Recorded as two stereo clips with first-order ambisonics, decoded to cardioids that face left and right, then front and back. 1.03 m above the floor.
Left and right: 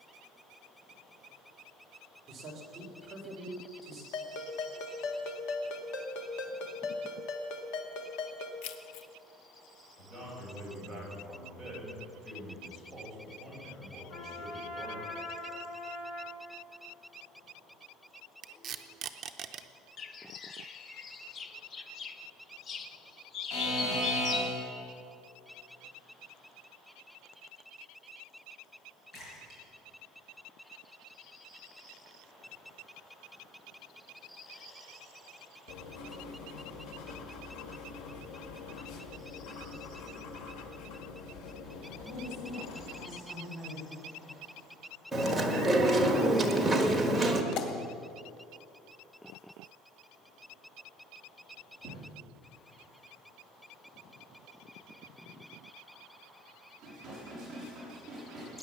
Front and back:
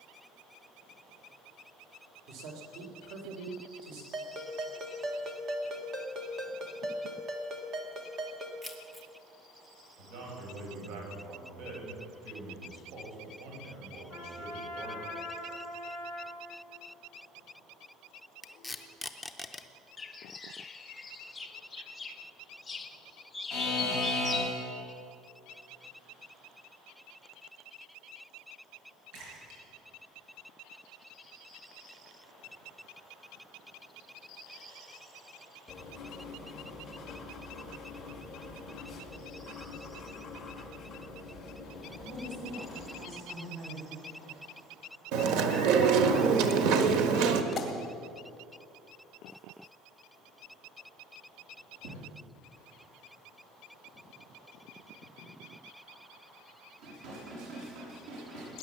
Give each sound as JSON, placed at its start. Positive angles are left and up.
{"t": 2.3, "sound": "a man speaking", "azimuth_deg": -160, "distance_m": 3.0}
{"t": 4.1, "sound": "a ringtone", "azimuth_deg": 120, "distance_m": 1.6}
{"t": 8.6, "sound": "keys jangling", "azimuth_deg": 90, "distance_m": 1.1}
{"t": 10.0, "sound": "a man speaking", "azimuth_deg": 175, "distance_m": 5.5}
{"t": 14.1, "sound": "a trumpet", "azimuth_deg": 80, "distance_m": 4.5}
{"t": 18.4, "sound": "tape being pulled", "azimuth_deg": -80, "distance_m": 0.7}
{"t": 20.0, "sound": "a bird", "azimuth_deg": 60, "distance_m": 0.6}
{"t": 23.5, "sound": "a buzzer", "azimuth_deg": 95, "distance_m": 6.0}
{"t": 29.1, "sound": "a splash", "azimuth_deg": 155, "distance_m": 6.0}
{"t": 35.7, "sound": "writing", "azimuth_deg": 70, "distance_m": 1.8}
{"t": 42.0, "sound": "a woman speaking", "azimuth_deg": 145, "distance_m": 7.0}
{"t": 45.1, "sound": "chewing", "azimuth_deg": -175, "distance_m": 1.2}
{"t": 47.5, "sound": "a pop", "azimuth_deg": 80, "distance_m": 2.0}
{"t": 51.8, "sound": "a thud", "azimuth_deg": -175, "distance_m": 6.5}
{"t": 56.8, "sound": "dishes clattering", "azimuth_deg": -170, "distance_m": 7.0}